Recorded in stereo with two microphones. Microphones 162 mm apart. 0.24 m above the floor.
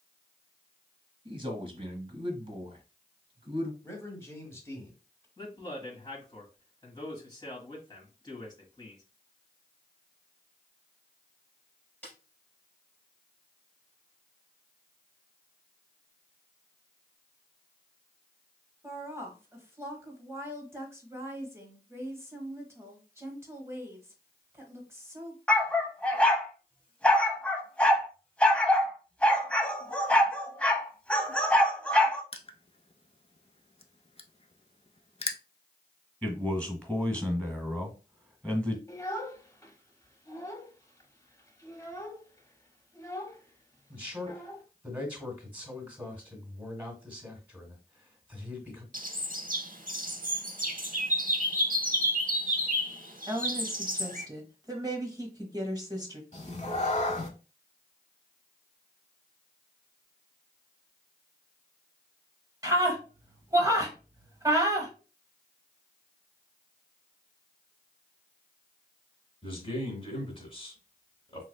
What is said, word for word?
He's always been a good boy. Good. Reverend James Dean. Let Blood and Hagthorpe and those who sailed with them do as they please. Far off, a flock of wild ducks rising raise some little, gentle waves that look so... It was a poisoned arrow, and the... No, no, no, no. In short, the night's work had so exhausted and worn out this actor that he had become... Eleanor suggested that maybe he could get her sister... Ah! What? Ah! Has gained impetus.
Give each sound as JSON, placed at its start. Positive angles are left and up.
{"t": 1.2, "sound": "a man speaking", "side_deg": -35, "distance_m": 1.1}
{"t": 3.8, "sound": "a man speaking", "side_deg": 15, "distance_m": 1.4}
{"t": 5.4, "sound": "a man speaking", "side_deg": 25, "distance_m": 1.6}
{"t": 12.0, "sound": "a snare drum", "side_deg": 10, "distance_m": 2.5}
{"t": 18.8, "sound": "a woman speaking", "side_deg": -15, "distance_m": 1.1}
{"t": 25.5, "sound": "a dog barking", "side_deg": 10, "distance_m": 0.6}
{"t": 32.3, "sound": "crushing", "side_deg": 40, "distance_m": 0.6}
{"t": 36.2, "sound": "a man speaking", "side_deg": 0, "distance_m": 1.3}
{"t": 38.9, "sound": "a child speaking", "side_deg": 20, "distance_m": 0.9}
{"t": 43.9, "sound": "a man speaking", "side_deg": -10, "distance_m": 1.3}
{"t": 48.9, "sound": "a bird", "side_deg": -55, "distance_m": 0.6}
{"t": 53.3, "sound": "a woman speaking", "side_deg": -25, "distance_m": 1.0}
{"t": 56.3, "sound": "a cat meowing", "side_deg": 45, "distance_m": 0.8}
{"t": 62.6, "sound": "a scream", "side_deg": -20, "distance_m": 1.0}
{"t": 69.4, "sound": "a man speaking", "side_deg": 30, "distance_m": 1.3}